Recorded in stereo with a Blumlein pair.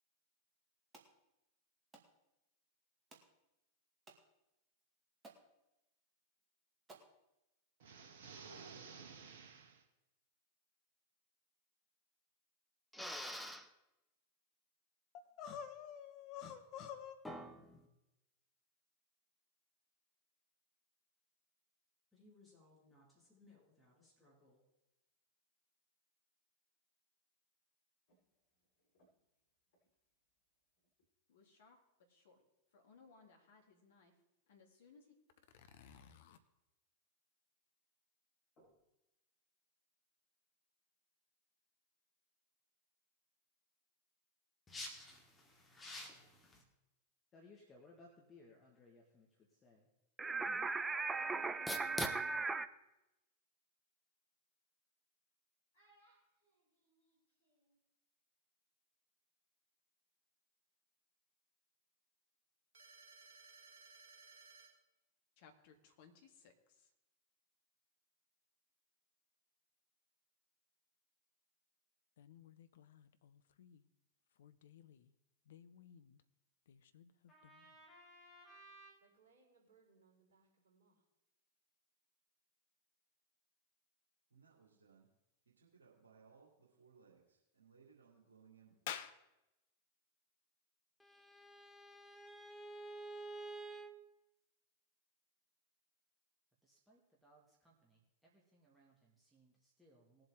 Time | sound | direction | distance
0.9 | an alarm | 20° right | 2 m
7.8 | an explosion | 55° right | 1.5 m
12.9 | a drill | straight ahead | 0.9 m
15.2 | crying | 40° left | 1.1 m
17.2 | a piano | 5° left | 1.3 m
22.1 | a woman speaking | straight ahead | 8 m
28.1 | footsteps | 55° left | 6.5 m
31.3 | a woman speaking | 60° left | 3 m
35.3 | a zipper | 55° left | 0.9 m
38.6 | knocking | 30° left | 7 m
44.7 | a whoosh | 15° left | 2 m
47.3 | a man speaking | 25° left | 2.0 m
50.2 | singing | 15° right | 0.5 m
51.7 | writing | straight ahead | 1.0 m
55.7 | a child speaking | 55° left | 3.5 m
62.7 | a ringtone | 60° right | 2 m
65.4 | a woman speaking | 50° left | 1.8 m
72.2 | a woman speaking | 60° left | 0.7 m
77.3 | a trumpet | 15° left | 5 m
79.0 | a woman speaking | 50° right | 4 m
84.3 | a man speaking | 70° right | 3 m
88.9 | a clap | 50° left | 0.7 m
91.0 | a violin | 5° left | 1.0 m
96.5 | a man speaking | 5° right | 2.5 m